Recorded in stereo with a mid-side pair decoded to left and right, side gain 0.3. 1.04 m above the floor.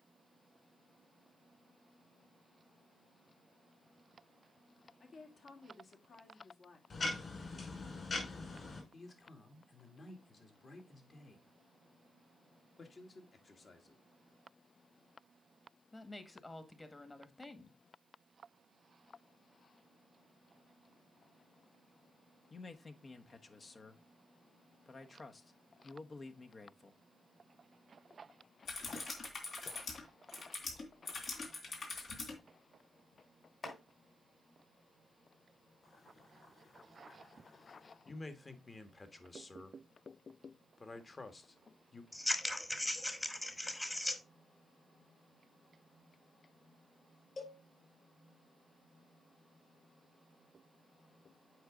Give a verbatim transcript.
I gave Tommy the surprise of his life. He is calm, and the night is as bright as day. Questions and exercises. That makes it altogether another thing. You may think me impetuous, sir, but I trust you will believe me grateful. You may think me impetuous, sir, but I trust you...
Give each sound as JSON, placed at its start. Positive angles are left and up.
{"t": 5.0, "sound": "a woman speaking", "azimuth_deg": 65, "distance_m": 2.5}
{"t": 6.9, "sound": "ticking", "azimuth_deg": 50, "distance_m": 5.5}
{"t": 8.9, "sound": "a man speaking", "azimuth_deg": 55, "distance_m": 3.0}
{"t": 12.8, "sound": "a man speaking", "azimuth_deg": 50, "distance_m": 1.9}
{"t": 15.9, "sound": "a woman speaking", "azimuth_deg": 30, "distance_m": 1.7}
{"t": 22.5, "sound": "a man speaking", "azimuth_deg": 50, "distance_m": 1.0}
{"t": 28.6, "sound": "typing on a keyboard", "azimuth_deg": 70, "distance_m": 3.0}
{"t": 33.6, "sound": "chopping", "azimuth_deg": 55, "distance_m": 3.0}
{"t": 35.8, "sound": "boiling", "azimuth_deg": 50, "distance_m": 4.5}
{"t": 38.0, "sound": "a man speaking", "azimuth_deg": 40, "distance_m": 1.5}
{"t": 42.1, "sound": "scissors", "azimuth_deg": 20, "distance_m": 1.4}
{"t": 47.4, "sound": "a cowbell", "azimuth_deg": 45, "distance_m": 4.0}